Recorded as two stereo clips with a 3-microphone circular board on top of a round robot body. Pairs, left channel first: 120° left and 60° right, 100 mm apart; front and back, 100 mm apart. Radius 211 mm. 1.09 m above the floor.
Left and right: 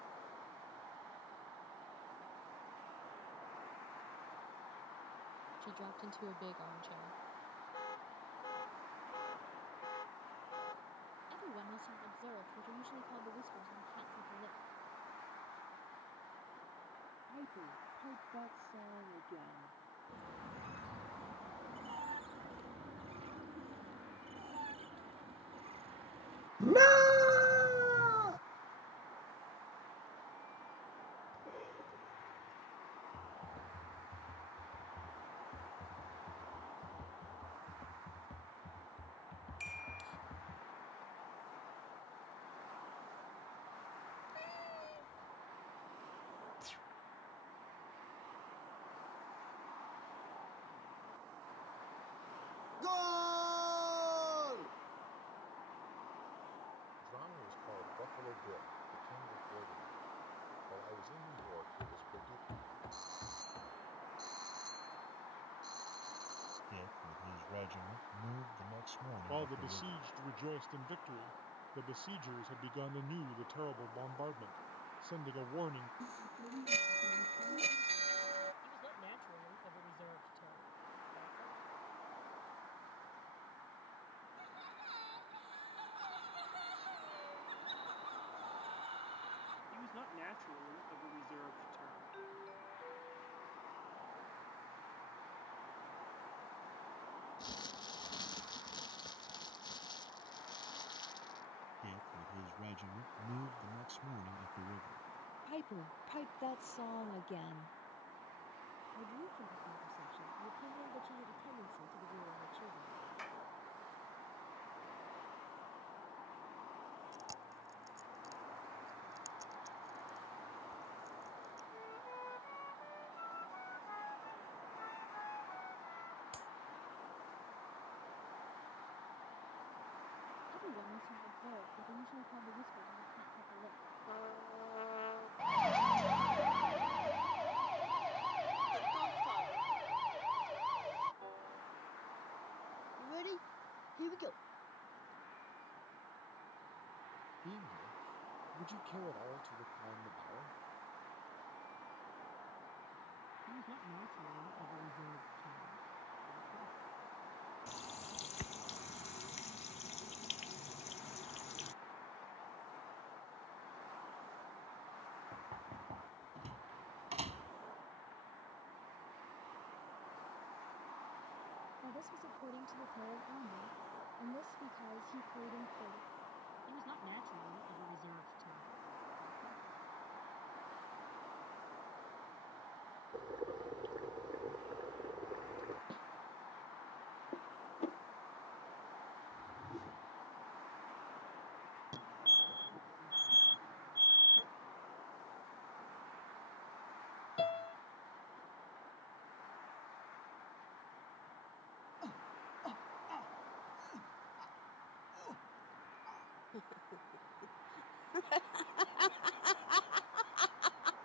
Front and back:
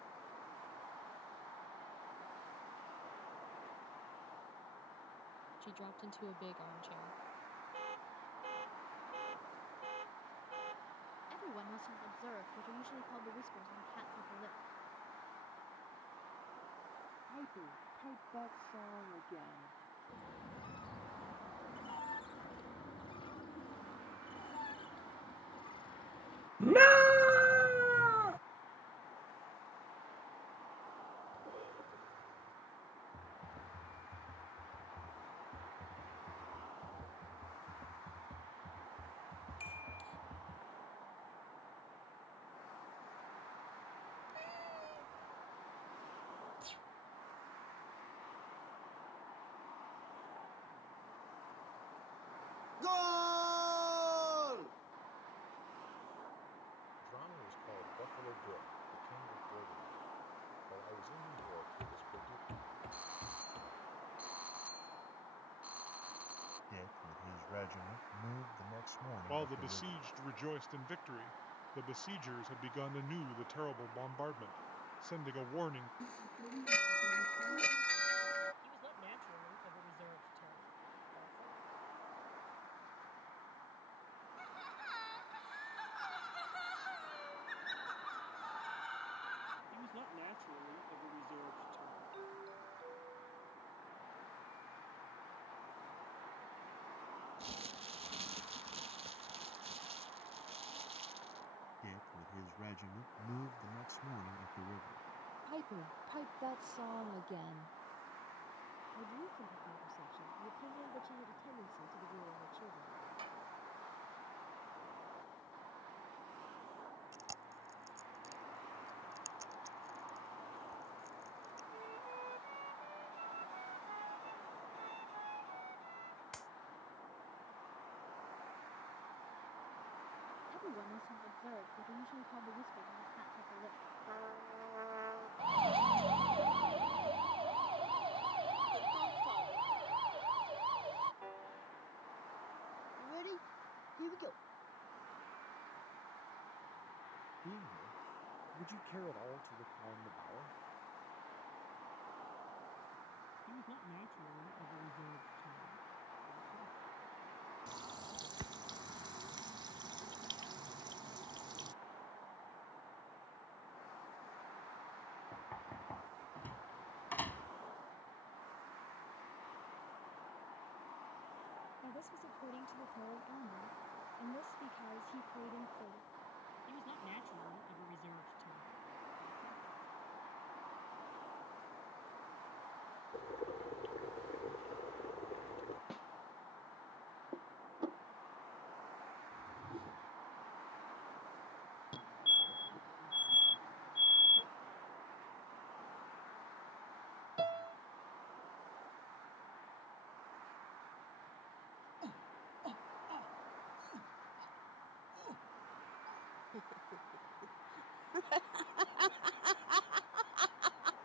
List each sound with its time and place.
5.6 s a woman speaking: 20° right
7.7 s an alarm: 175° left
11.3 s a woman speaking: 80° right
17.3 s a woman speaking: 80° right
20.1 s a squeak: 35° right
26.6 s a scream: 110° right
31.3 s a cough: 150° right
33.1 s typing on a keyboard: 135° left
39.6 s a chime: 30° left
44.1 s a cat meowing: 155° left
46.6 s a gunshot: 150° right
52.8 s a shout: 115° right
57.0 s a man speaking: 20° right
61.4 s running footsteps: 160° left; by 63.9 s straight behind
62.9 s a doorbell: 105° right
66.7 s a man speaking: 65° right
69.3 s a man speaking: 85° right
76.0 s a chime: 80° right
78.6 s a man speaking: 160° left
84.4 s laughter: 85° right
89.7 s a man speaking: 155° right
92.1 s a doorbell: 145° right
97.4 s crumpling: 165° left
101.8 s a man speaking: 65° right
105.5 s a woman speaking: 135° left
109.0 s a woman speaking: 50° right
113.2 s a clap: 145° right
117.1 s chewing: 120° right
121.7 s a flute: 175° right
126.3 s a clap: 85° right
130.5 s a woman speaking: 100° right
134.1 s a trumpet: 130° left
135.4 s a siren: 155° right; by 141.1 s 145° right
141.2 s a piano: 105° right
143.0 s a child speaking: 60° left
147.4 s a man speaking: 65° right
153.5 s a man speaking: 20° right
157.7 s a running tap: 130° left
165.3 s knocking: 75° right
171.8 s a woman speaking: 15° right
176.7 s a man speaking: 15° right
183.1 s boiling: 15° right
185.9 s a snare drum: 90° right
187.3 s dishes clattering: 130° left
189.3 s a whoosh: 150° right
191.9 s a fire alarm: 15° right
197.4 s a piano: 140° left
202.0 s a shout: 150° right
206.5 s laughter: 150° left